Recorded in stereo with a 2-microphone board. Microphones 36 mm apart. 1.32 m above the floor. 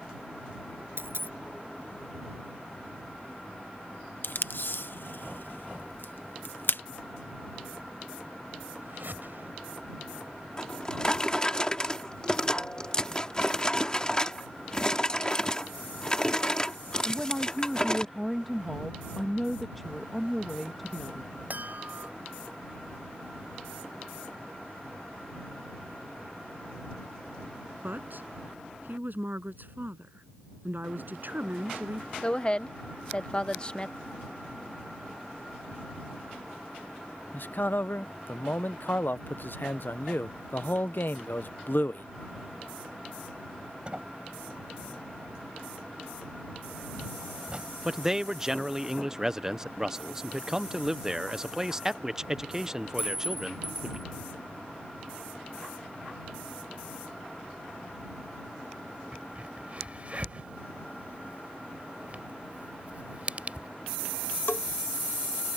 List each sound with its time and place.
1.0 s a dropped coin: 80° right
4.2 s tape being pulled: 70° left (ahead or behind)
8.8 s a whoosh: 60° right (ahead or behind)
10.6 s a drawer: 20° left (ahead or behind)
17.1 s a woman speaking: centre (ahead or behind)
21.5 s a chime: 55° right (ahead or behind)
27.8 s a woman speaking: 60° right (ahead or behind)
32.2 s a woman speaking: 25° left (ahead or behind)
37.3 s a man speaking: 65° left (ahead or behind)
43.9 s a sliding door: 30° right (ahead or behind)
47.9 s a man speaking: 15° right (ahead or behind)
53.0 s a clink: 50° left (ahead or behind)
59.1 s a crack: 35° right (ahead or behind)
64.5 s a bell: 85° left